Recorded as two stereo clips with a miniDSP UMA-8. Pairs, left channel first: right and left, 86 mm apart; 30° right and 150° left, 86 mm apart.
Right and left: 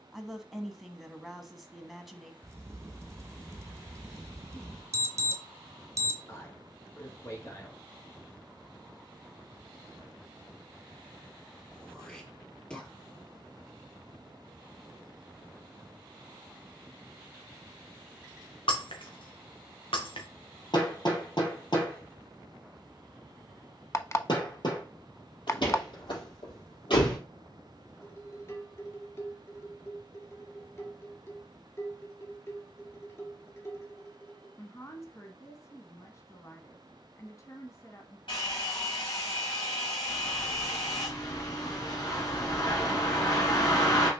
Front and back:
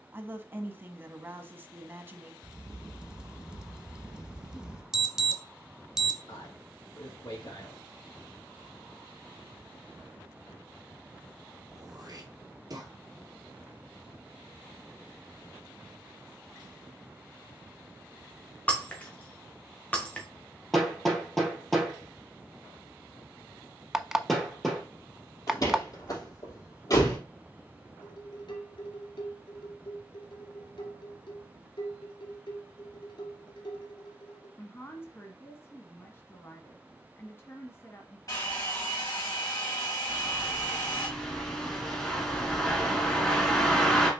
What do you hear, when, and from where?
0.1 s a woman speaking: 175° left, 1.0 m
2.4 s a crack: 75° left, 0.9 m
4.9 s an alarm: 70° left, 1.2 m
6.3 s a man speaking: 45° right, 3 m
11.7 s throat clearing: 170° right, 2 m
18.7 s breaking glass: 100° right, 2 m
20.7 s hammering: 115° right, 2.5 m
23.9 s an alarm clock: 130° right, 0.5 m
25.5 s a door slam: 75° right, 4.5 m
28.0 s dishes clattering: 35° right, 2 m
34.6 s a woman speaking: 70° right, 1.2 m
38.3 s a hair dryer: 80° right, 4.5 m
40.1 s a bird: 110° right, 2.5 m